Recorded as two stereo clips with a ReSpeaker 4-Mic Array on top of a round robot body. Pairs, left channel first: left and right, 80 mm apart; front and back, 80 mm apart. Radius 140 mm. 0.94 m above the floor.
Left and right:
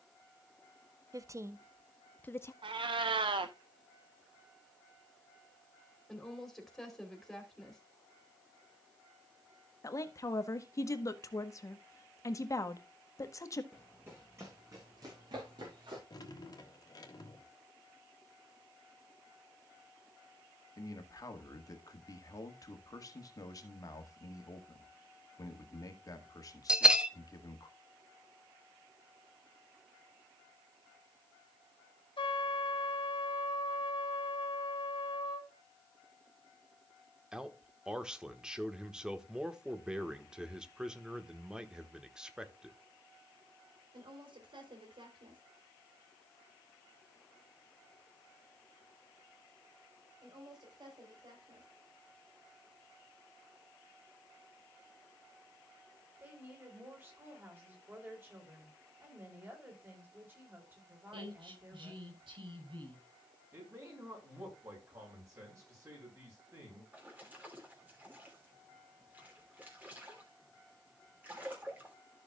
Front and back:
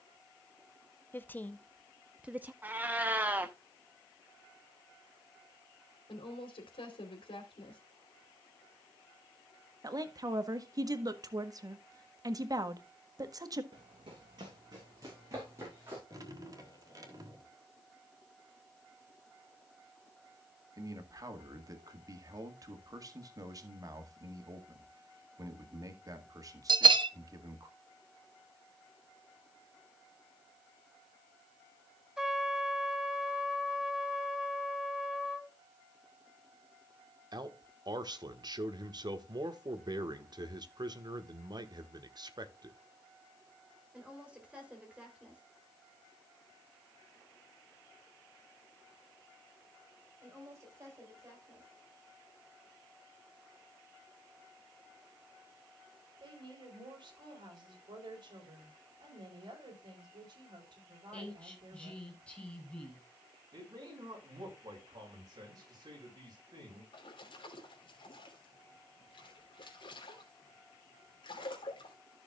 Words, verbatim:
fifteen. To the ten. An almost excessive exactness. At length, however, he did look towards her, and he bowed, but such a... I mean a powder that could be held to a person's nose and mouth in the open, when it would make that person sick and give him... Alp Arslan showed himself more forbearing to his prisoner than might have been expected. An almost excessive exactness. An almost excessive exactness. They needed more schoolhouses for their children, and many other things which he hoped to provide as their H G T V. It may not look like common sense to say that these things...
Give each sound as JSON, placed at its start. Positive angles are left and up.
{"t": 1.1, "sound": "a woman speaking", "azimuth_deg": -60, "distance_m": 1.0}
{"t": 2.6, "sound": "a cat meowing", "azimuth_deg": -110, "distance_m": 0.6}
{"t": 6.1, "sound": "a woman speaking", "azimuth_deg": 5, "distance_m": 3.0}
{"t": 9.8, "sound": "a woman speaking", "azimuth_deg": 140, "distance_m": 1.2}
{"t": 13.7, "sound": "running footsteps", "azimuth_deg": -165, "distance_m": 3.0}
{"t": 16.1, "sound": "dripping", "azimuth_deg": 130, "distance_m": 2.0}
{"t": 20.8, "sound": "a man speaking", "azimuth_deg": 135, "distance_m": 1.8}
{"t": 26.7, "sound": "a bell", "azimuth_deg": -170, "distance_m": 0.9}
{"t": 32.2, "sound": "a trumpet", "azimuth_deg": 95, "distance_m": 3.0}
{"t": 37.3, "sound": "a man speaking", "azimuth_deg": -170, "distance_m": 1.4}
{"t": 43.9, "sound": "a woman speaking", "azimuth_deg": -105, "distance_m": 3.5}
{"t": 50.2, "sound": "a woman speaking", "azimuth_deg": -125, "distance_m": 5.0}
{"t": 56.2, "sound": "a woman speaking", "azimuth_deg": -155, "distance_m": 4.0}
{"t": 61.1, "sound": "a woman speaking", "azimuth_deg": -80, "distance_m": 4.5}
{"t": 63.5, "sound": "a man speaking", "azimuth_deg": -140, "distance_m": 5.5}
{"t": 66.9, "sound": "a splash", "azimuth_deg": -20, "distance_m": 3.0}